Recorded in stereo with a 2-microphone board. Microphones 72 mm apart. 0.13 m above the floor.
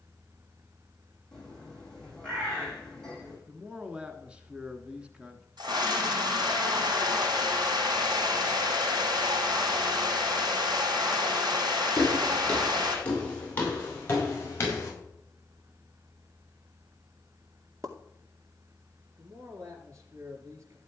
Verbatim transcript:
The moral atmosphere of these countries. The moral atmosphere of these countries.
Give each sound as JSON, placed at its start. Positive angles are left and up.
{"t": 1.3, "sound": "a bird", "side_deg": 10, "distance_m": 6.0}
{"t": 3.5, "sound": "a man speaking", "side_deg": -15, "distance_m": 1.3}
{"t": 5.6, "sound": "a scream", "side_deg": -75, "distance_m": 4.0}
{"t": 12.0, "sound": "footsteps", "side_deg": 15, "distance_m": 8.5}
{"t": 17.8, "sound": "a pop", "side_deg": -50, "distance_m": 2.0}
{"t": 19.2, "sound": "a man speaking", "side_deg": -45, "distance_m": 2.5}